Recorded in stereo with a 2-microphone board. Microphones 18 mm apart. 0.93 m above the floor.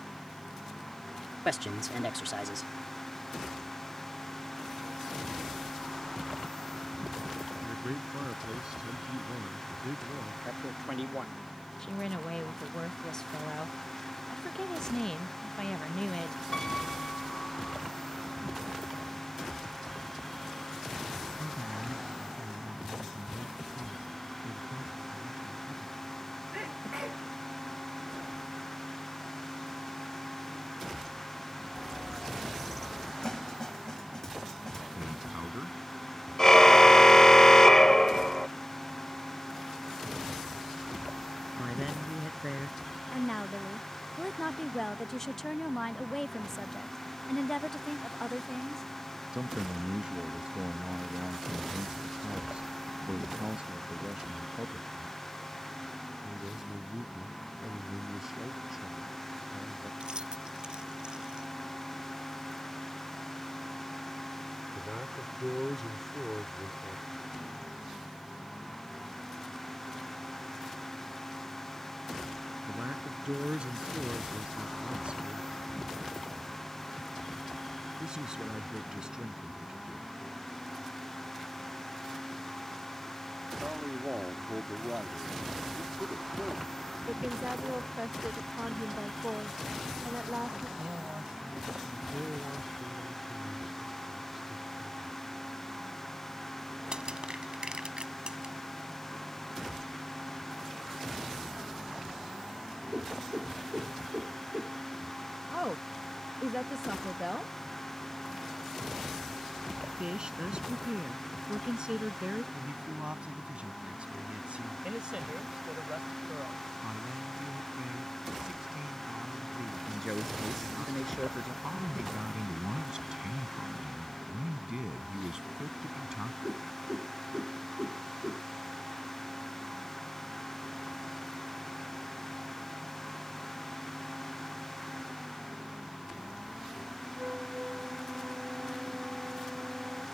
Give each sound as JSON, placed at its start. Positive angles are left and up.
{"t": 1.4, "sound": "a man speaking", "side_deg": -5}
{"t": 7.6, "sound": "a man speaking", "side_deg": -40}
{"t": 10.4, "sound": "a man speaking", "side_deg": 0}
{"t": 11.8, "sound": "a woman speaking", "side_deg": 30}
{"t": 16.5, "sound": "a piano", "side_deg": 35}
{"t": 21.4, "sound": "a man speaking", "side_deg": -65}
{"t": 26.5, "sound": "a sneeze", "side_deg": -40}
{"t": 31.6, "sound": "a bird", "side_deg": 0}
{"t": 33.2, "sound": "a snare drum", "side_deg": 25}
{"t": 35.0, "sound": "a man speaking", "side_deg": -75}
{"t": 36.4, "sound": "a car horn", "side_deg": 30}
{"t": 41.6, "sound": "a man speaking", "side_deg": -10}
{"t": 43.1, "sound": "a woman speaking", "side_deg": 15}
{"t": 49.3, "sound": "a man speaking", "side_deg": -60}
{"t": 56.2, "sound": "a man speaking", "side_deg": -20}
{"t": 60.0, "sound": "keys jangling", "side_deg": -50}
{"t": 64.8, "sound": "a man speaking", "side_deg": 10}
{"t": 72.7, "sound": "a man speaking", "side_deg": -70}
{"t": 78.0, "sound": "a man speaking", "side_deg": -45}
{"t": 83.6, "sound": "a man speaking", "side_deg": -55}
{"t": 87.1, "sound": "a woman speaking", "side_deg": -45}
{"t": 90.8, "sound": "a man speaking", "side_deg": -75}
{"t": 92.1, "sound": "a man speaking", "side_deg": -10}
{"t": 96.9, "sound": "crushing", "side_deg": -55}
{"t": 102.9, "sound": "a whoosh", "side_deg": -50}
{"t": 105.5, "sound": "a woman speaking", "side_deg": 0}
{"t": 109.8, "sound": "a woman speaking", "side_deg": -45}
{"t": 112.5, "sound": "a man speaking", "side_deg": -85}
{"t": 114.8, "sound": "a man speaking", "side_deg": -55}
{"t": 116.8, "sound": "a man speaking", "side_deg": -45}
{"t": 119.9, "sound": "a man speaking", "side_deg": 5}
{"t": 121.6, "sound": "a man speaking", "side_deg": -35}
{"t": 126.4, "sound": "a whoosh", "side_deg": -20}
{"t": 137.2, "sound": "a flute", "side_deg": -40}